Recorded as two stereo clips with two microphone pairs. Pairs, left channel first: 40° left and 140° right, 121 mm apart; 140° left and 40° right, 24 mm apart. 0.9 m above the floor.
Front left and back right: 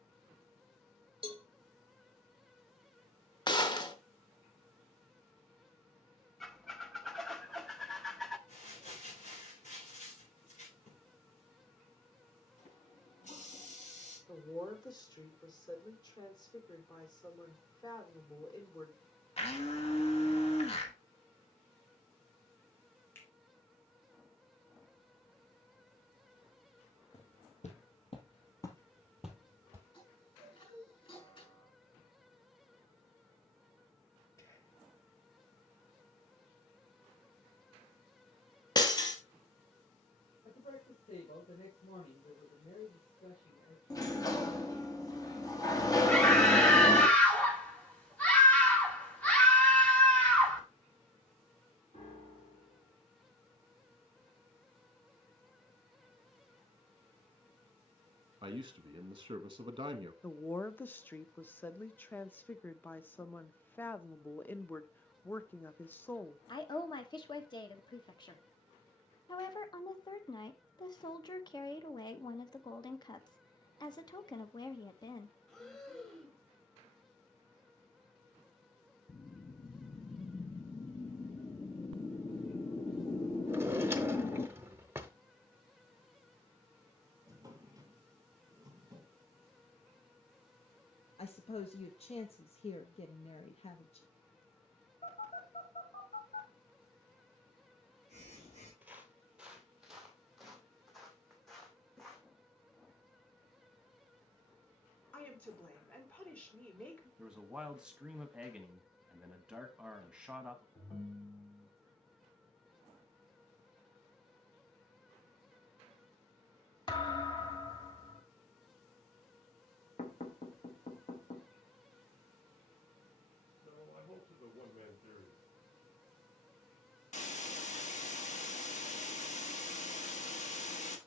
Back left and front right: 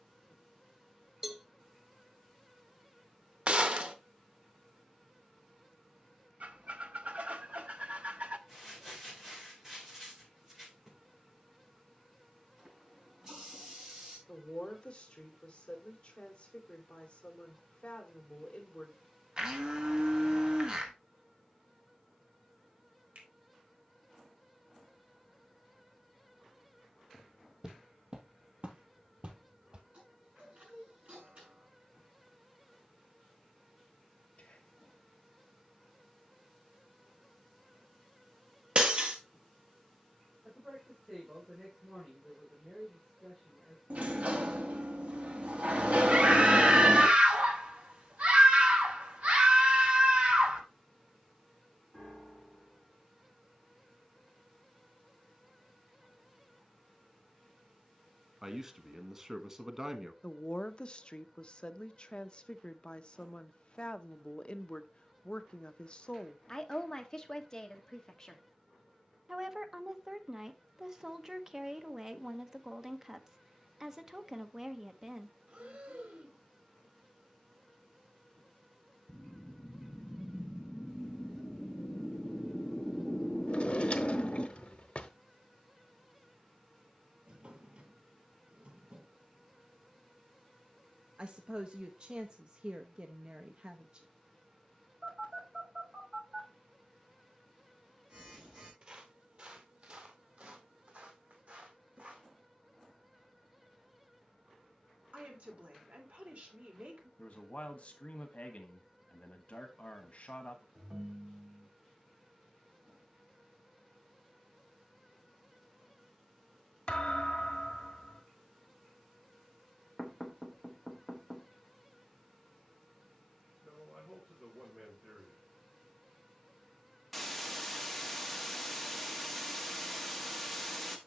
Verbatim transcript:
The war of the street was suddenly transfigured by some unfathomable inward At the breakfast table the next morning, there was a merry discussion as I used to be in the service of a daimyo. The war of the street was suddenly transfigured by some unfathomable inward working of his soul. I owe my fishwife day to the prefecture. However, on the third night, the soldier carried away one of the golden cups as a token of where he had been. I suppose you have chances here of getting married, haven't you? I am to blame, and punish me. Make There was a wild scream of agony, and then a dark arm shot up. One-man theory.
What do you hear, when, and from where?
1.2 s a cowbell: 105° right, 0.8 m
3.5 s a gunshot: 10° right, 0.8 m
6.4 s a squeak: 50° right, 0.7 m
8.5 s crumpling: 35° left, 4.5 m
12.6 s a running tap: 25° left, 5 m
14.3 s a woman speaking: 95° left, 2 m
19.4 s a blender: 10° left, 1.4 m
23.1 s a finger snap: 35° right, 2.5 m
27.1 s footsteps: 35° left, 2.5 m; by 29.8 s 80° right, 2 m
29.9 s a chime: 10° right, 6 m
34.4 s whispering: 105° left, 1.9 m
38.8 s breaking glass: 5° right, 1.3 m
40.4 s a man speaking: 35° left, 3 m
43.9 s a sliding door: 20° right, 1.5 m
46.1 s a scream: 40° right, 1.8 m
51.9 s a piano: 60° left, 5 m
58.4 s a man speaking: 100° right, 1.2 m
60.2 s a woman speaking: 110° left, 0.6 m
66.5 s a woman speaking: 80° left, 1.2 m
69.3 s a woman speaking: 10° left, 0.9 m
75.5 s breathing: 50° right, 1.3 m
79.1 s a whoosh: 85° left, 0.7 m
83.5 s a drawer: 155° left, 0.7 m
87.2 s a drawer: 80° right, 3 m
91.2 s a woman speaking: 5° left, 0.7 m
95.0 s a phone buzzing: 15° left, 5 m
98.8 s footsteps: 70° right, 1.3 m; by 102.2 s 45° right, 3.5 m
105.1 s a woman speaking: 40° right, 2.5 m
107.2 s a man speaking: 140° left, 1.1 m
110.8 s a ringtone: 5° right, 1.9 m
116.9 s a thud: 90° left, 1.4 m
120.0 s knocking: 55° left, 1.0 m
123.6 s a man speaking: 25° left, 3.5 m
127.1 s a hiss: 55° left, 1.2 m